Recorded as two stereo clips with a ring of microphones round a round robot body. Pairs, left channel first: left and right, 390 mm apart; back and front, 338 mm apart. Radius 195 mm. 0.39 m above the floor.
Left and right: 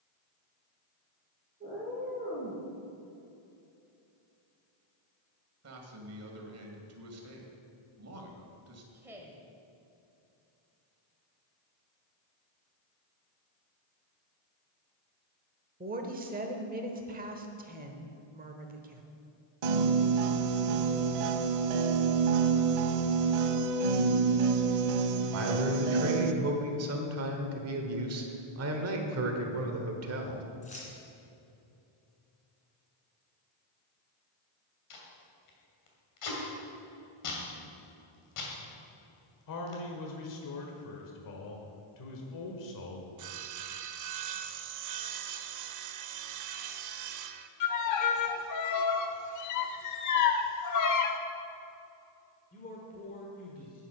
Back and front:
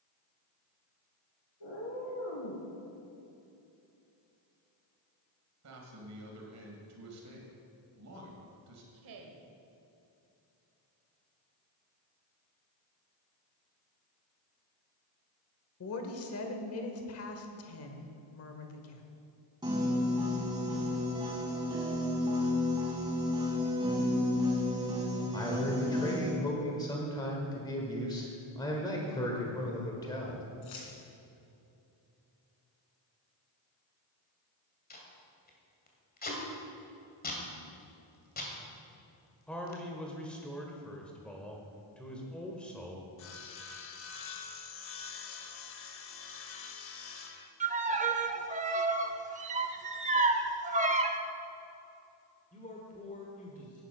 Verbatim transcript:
Fasten the other end to a stake long enough to s- Okay. forty-seven minutes past ten, murmured the cat. While in the train, hoping some time to be of use, I am night clerk at one of the hotels. Harmony was restored first of all to his whole soul. You are poor, you deserve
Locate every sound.
1.6 s a cat meowing: 160° right, 4.5 m
5.6 s a man speaking: 40° right, 1.8 m
8.9 s a woman speaking: 5° right, 1.4 m
15.8 s a woman speaking: 150° right, 1.2 m
19.6 s a piano: 80° right, 0.8 m
25.3 s a man speaking: 105° right, 1.3 m
30.6 s keys jangling: 160° left, 3 m
34.9 s tape being pulled: 120° left, 2.5 m
39.5 s a man speaking: 95° left, 1.4 m
43.2 s sawing: 130° right, 0.6 m
47.6 s a violin: 65° left, 0.8 m
52.5 s a man speaking: 135° left, 1.5 m